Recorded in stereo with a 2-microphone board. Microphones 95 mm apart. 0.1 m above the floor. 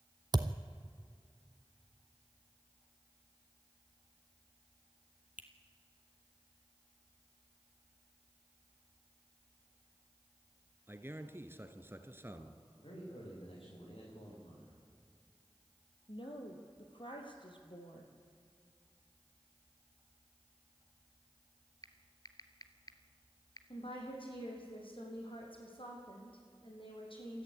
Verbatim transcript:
I guarantee such and such a sum. Very early the next morning at dawn time. No, the Christ is born. And by her tears their stony hearts were softened, and they were changed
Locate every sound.
0.3 s a thud: 45° right (ahead or behind), 0.9 m
5.4 s a finger snap: 15° right (ahead or behind), 1.8 m
10.9 s a man speaking: 25° right (ahead or behind), 1.4 m
12.8 s a man speaking: 75° left (ahead or behind), 8 m
16.1 s a woman speaking: 60° left (ahead or behind), 3 m
21.8 s typing on a keyboard: 45° left (ahead or behind), 1.3 m
23.7 s a woman speaking: 65° left (ahead or behind), 5 m